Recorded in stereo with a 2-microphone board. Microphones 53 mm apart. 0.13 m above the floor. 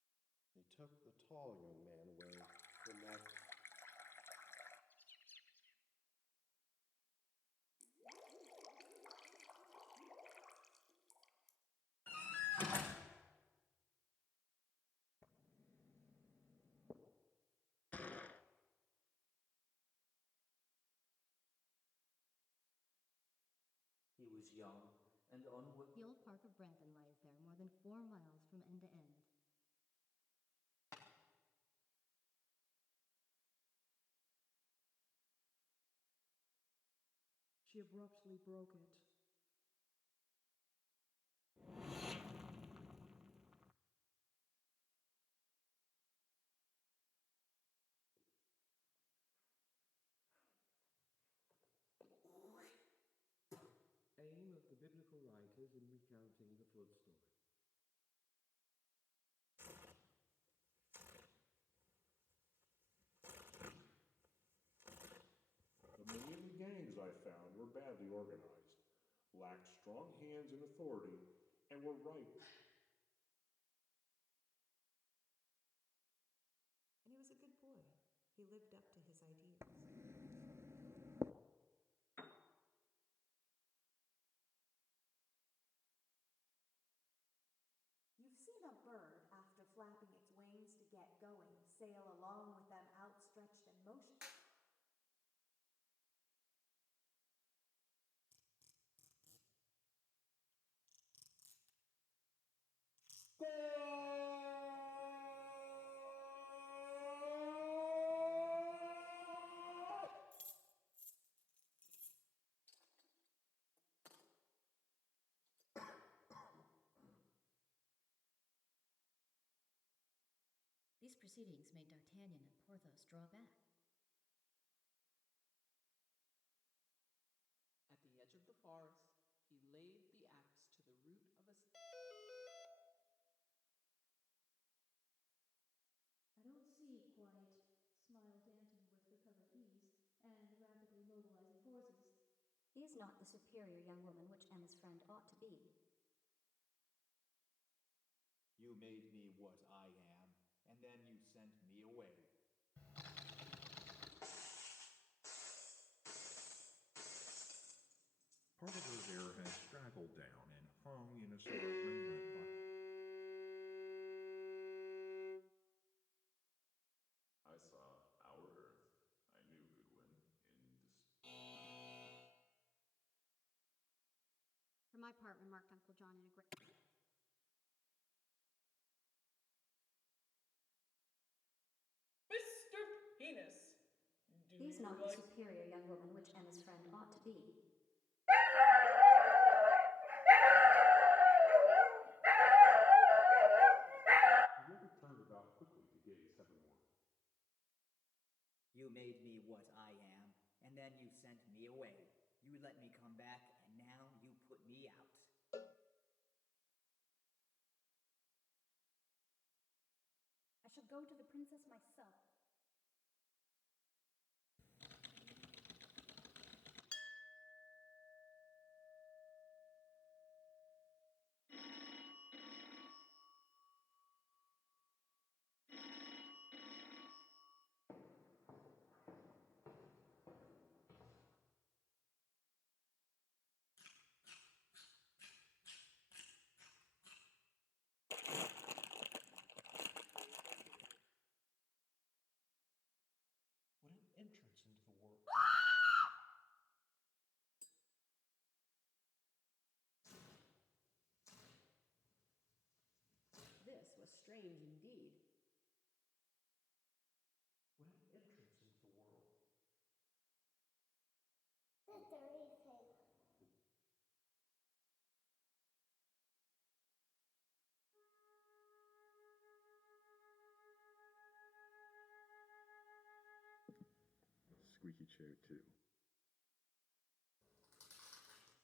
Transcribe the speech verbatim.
They took the tall young man away from that. He was young and unwilling. The old park of Branton lies there, more than four miles from end to end. She abruptly broke it. Aim of the biblical writers in recounting the flood story. Many of the gangs I found were badly organized, lacked strong hands and authority, and were ripe. And he was a good boy. He lived up to his ideals. You've seen a bird, after flapping its wings to get going, sail along with them outstretched and motionless. These proceedings made D'Artagnan and Porthos draw back. At the edge of the forest, he laid the axe to the root of a... I don't see quite, smiled Danton with recovered ease, and rapidly mobilizing forces. He is not the superior young woman which Emma's friend ought to be. You made me what I am, and then you sent me away. Part of her hair had straggled down and hung in a sort of ringlet bun. I saw our Earth. I knew Goodwin in dis- For my part, remarked Uncle John in a great... Mister Penis! Do He's not like... the superior young woman which Emma's friend ought to be. The river turned about quickly to gaze heavenward. You made me what I am, and then you sent me away. You let me come back, and now you put me out. I shall go to the princess myself. What an entrance into the world. This was strange indeed. What an entrance into the world. The dirty thing. Squeaky chair too.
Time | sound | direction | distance
0.6 | a man speaking | 5° left (ahead or behind) | 3 m
2.2 | a running tap | 50° left (ahead or behind) | 1.3 m
4.9 | a bird | 35° left (ahead or behind) | 1.5 m
7.8 | dripping | 5° left (ahead or behind) | 2 m
12.1 | a door slam | 40° left (ahead or behind) | 5.5 m
15.2 | writing | 55° left (ahead or behind) | 2 m
17.9 | a gunshot | 30° left (ahead or behind) | 1.0 m
24.2 | a man speaking | 70° left (ahead or behind) | 7.5 m
25.9 | a woman speaking | 15° left (ahead or behind) | 1.1 m
30.9 | tapping | 70° left (ahead or behind) | 6.5 m
37.7 | a woman speaking | 25° left (ahead or behind) | 1.7 m
41.6 | a whoosh | 5° right (ahead or behind) | 0.8 m
48.2 | a zipper | 45° left (ahead or behind) | 8 m
52.2 | throat clearing | 80° left | 4.5 m
54.2 | a man speaking | 35° left (ahead or behind) | 1.8 m
59.6 | tearing paper | 35° right (ahead or behind) | 2.5 m
66.0 | a man speaking | 55° left (ahead or behind) | 4 m
72.4 | a gasp | 60° left (ahead or behind) | 5 m
77.0 | a woman speaking | 45° right (ahead or behind) | 3 m
79.6 | writing | 60° right (ahead or behind) | 0.7 m
82.2 | a piano | 45° left (ahead or behind) | 2.5 m
88.2 | a woman speaking | 55° left (ahead or behind) | 5 m
94.2 | a clap | 15° right (ahead or behind) | 2.5 m
98.3 | cutlery clinking | 35° left (ahead or behind) | 3 m
103.4 | a shout | 50° left (ahead or behind) | 3 m
110.3 | keys jangling | 25° left (ahead or behind) | 2.5 m
112.7 | a dropped coin | 35° left (ahead or behind) | 4.5 m
115.8 | a cough | 55° left (ahead or behind) | 6.5 m
121.0 | a woman speaking | centre (ahead or behind) | 1.7 m
127.9 | a woman speaking | 30° left (ahead or behind) | 4 m
131.7 | a doorbell | 10° left (ahead or behind) | 2.5 m
136.4 | a woman speaking | 65° left (ahead or behind) | 7.5 m
142.8 | a woman speaking | 55° left (ahead or behind) | 3.5 m
148.6 | a man speaking | 30° left (ahead or behind) | 4 m
152.8 | typing on a keyboard | 30° left (ahead or behind) | 6.5 m
154.2 | breaking glass | 60° left (ahead or behind) | 6 m
158.6 | a man speaking | 45° left (ahead or behind) | 2.5 m
161.4 | a violin | 65° left (ahead or behind) | 0.6 m
167.4 | a man speaking | 60° left (ahead or behind) | 8 m
171.2 | a buzzer | 25° left (ahead or behind) | 4.5 m
174.9 | a woman speaking | 15° left (ahead or behind) | 1.3 m
176.5 | a clap | 10° left (ahead or behind) | 2.5 m
182.3 | a shout | 25° left (ahead or behind) | 3 m
184.6 | a woman speaking | 65° left (ahead or behind) | 7.5 m
188.3 | a dog barking | 35° right (ahead or behind) | 0.5 m
194.6 | a man speaking | 75° left (ahead or behind) | 4.5 m
198.7 | a man speaking | 50° left (ahead or behind) | 2.5 m
205.5 | a cowbell | 80° left | 0.7 m
210.6 | a woman speaking | 40° left (ahead or behind) | 3.5 m
214.6 | typing on a keyboard | 45° left (ahead or behind) | 2 m
216.9 | a clink | 25° left (ahead or behind) | 0.9 m
221.5 | a phone ringing | 30° left (ahead or behind) | 1.5 m
227.9 | footsteps | 50° left (ahead or behind) | 3 m
233.8 | chewing | 80° left | 6.5 m
238.1 | crumpling | 65° left (ahead or behind) | 0.8 m
243.8 | a man speaking | 25° left (ahead or behind) | 3.5 m
245.3 | a scream | 10° left (ahead or behind) | 1.1 m
247.6 | tapping | 20° right (ahead or behind) | 2.5 m
250.0 | tearing paper | 70° left (ahead or behind) | 8 m
253.6 | a woman speaking | 55° left (ahead or behind) | 2.5 m
257.8 | a man speaking | 55° left (ahead or behind) | 7 m
261.9 | a child speaking | 50° left (ahead or behind) | 6 m
267.9 | a flute | 35° left (ahead or behind) | 8.5 m
273.7 | a squeak | 25° left (ahead or behind) | 0.5 m
277.4 | chewing | 40° left (ahead or behind) | 7 m